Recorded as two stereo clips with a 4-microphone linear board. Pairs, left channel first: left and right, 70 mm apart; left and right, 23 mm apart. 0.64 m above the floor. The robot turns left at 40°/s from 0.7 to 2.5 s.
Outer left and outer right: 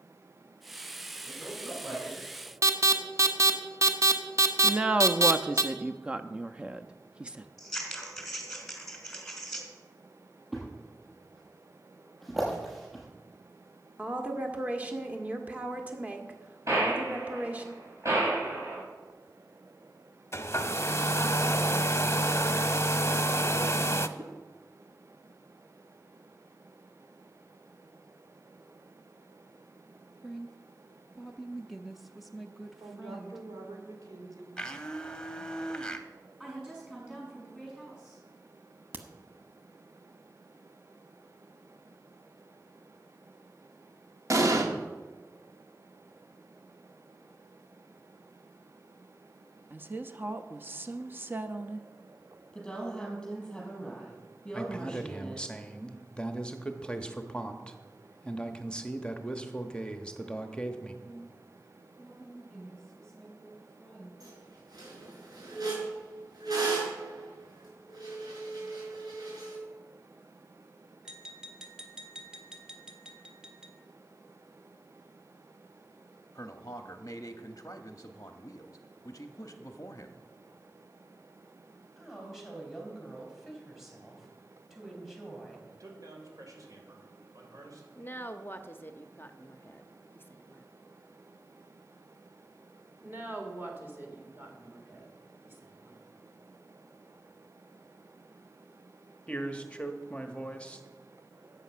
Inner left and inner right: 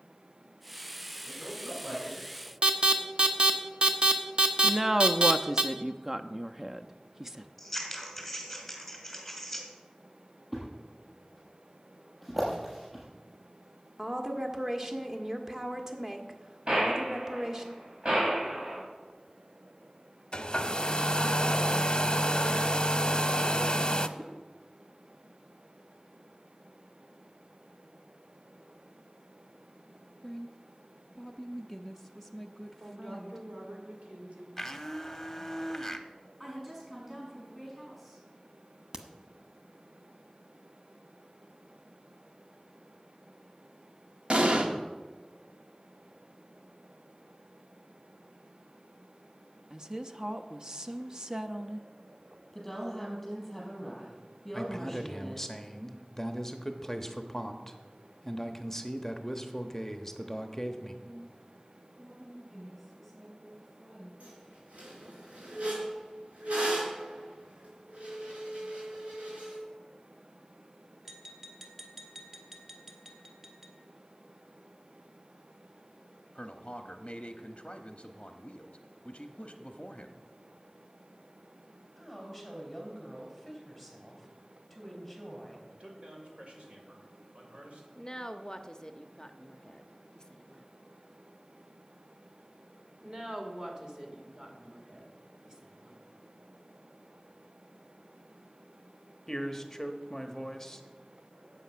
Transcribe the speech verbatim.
Now what is it you've got in your head? He said. All the reparation in your power to make. All the reparation. Frank, Bobby McGinnis was my good friend. I had just come down from the Great House. As his heart was so set on it, the Dullhamptons have arrived. I patted him, saying, "That is a good place for Pont," and I can see that wistful gaze the dog gave me. Colonel Hawker made a contrivance upon wheels, which he pushed before him. How shall a young girl fit herself to enjoy? Took down his precious hammer, unharnessed. Now what is it you've got in your head? He said. Now what is it you've got in your head? He said. Tears choked my voice.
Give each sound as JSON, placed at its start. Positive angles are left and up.
{"t": 1.2, "sound": "a man speaking", "azimuth_deg": 20, "distance_m": 6.0}
{"t": 2.6, "sound": "an alarm", "side_deg": -45, "distance_m": 0.9}
{"t": 4.6, "sound": "a woman speaking", "side_deg": -15, "distance_m": 0.5}
{"t": 7.6, "sound": "scissors", "side_deg": 5, "distance_m": 2.5}
{"t": 10.5, "sound": "a thud", "side_deg": -5, "distance_m": 6.0}
{"t": 14.0, "sound": "a woman speaking", "side_deg": -25, "distance_m": 1.5}
{"t": 16.7, "sound": "a gunshot", "side_deg": -50, "distance_m": 5.0}
{"t": 20.3, "sound": "a hair dryer", "side_deg": 40, "distance_m": 0.6}
{"t": 24.2, "sound": "a whoosh", "side_deg": -65, "distance_m": 1.4}
{"t": 30.2, "sound": "a woman speaking", "side_deg": 0, "distance_m": 0.6}
{"t": 32.8, "sound": "a woman speaking", "side_deg": -60, "distance_m": 2.5}
{"t": 34.6, "sound": "a blender", "side_deg": 15, "distance_m": 0.9}
{"t": 36.4, "sound": "a woman speaking", "side_deg": -10, "distance_m": 6.0}
{"t": 38.9, "sound": "a crack", "side_deg": -30, "distance_m": 1.1}
{"t": 44.3, "sound": "an explosion", "side_deg": -55, "distance_m": 1.3}
{"t": 49.7, "sound": "a woman speaking", "side_deg": -30, "distance_m": 0.7}
{"t": 52.5, "sound": "a woman speaking", "side_deg": 10, "distance_m": 5.0}
{"t": 54.5, "sound": "a man speaking", "side_deg": 15, "distance_m": 1.0}
{"t": 61.0, "sound": "a woman speaking", "side_deg": 10, "distance_m": 4.0}
{"t": 64.2, "sound": "a squeak", "side_deg": -65, "distance_m": 4.5}
{"t": 71.0, "sound": "tapping", "side_deg": -10, "distance_m": 1.1}
{"t": 76.3, "sound": "a man speaking", "side_deg": 50, "distance_m": 0.7}
{"t": 82.0, "sound": "a woman speaking", "side_deg": 0, "distance_m": 3.5}
{"t": 85.7, "sound": "a man speaking", "side_deg": -60, "distance_m": 3.0}
{"t": 88.0, "sound": "a woman speaking", "side_deg": 30, "distance_m": 0.7}
{"t": 93.0, "sound": "a woman speaking", "side_deg": -35, "distance_m": 2.5}
{"t": 99.3, "sound": "a man speaking", "side_deg": 15, "distance_m": 1.1}